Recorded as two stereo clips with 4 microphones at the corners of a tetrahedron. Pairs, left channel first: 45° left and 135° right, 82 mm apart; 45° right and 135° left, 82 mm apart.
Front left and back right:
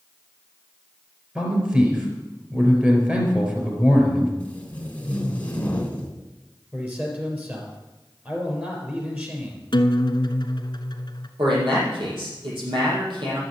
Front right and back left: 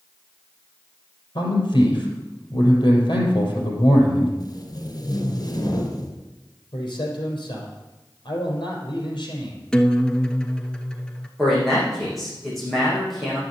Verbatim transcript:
Common thief would have been thankful for the warning. For he said to himself, I will not leave in shame. For in that case, its matter cannot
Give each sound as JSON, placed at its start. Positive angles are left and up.
{"t": 1.4, "sound": "a man speaking", "azimuth_deg": -65, "distance_m": 4.0}
{"t": 4.4, "sound": "tape being pulled", "azimuth_deg": -30, "distance_m": 2.5}
{"t": 6.7, "sound": "a man speaking", "azimuth_deg": -65, "distance_m": 4.0}
{"t": 9.7, "sound": "a guitar", "azimuth_deg": 35, "distance_m": 1.0}
{"t": 11.4, "sound": "a man speaking", "azimuth_deg": -135, "distance_m": 7.5}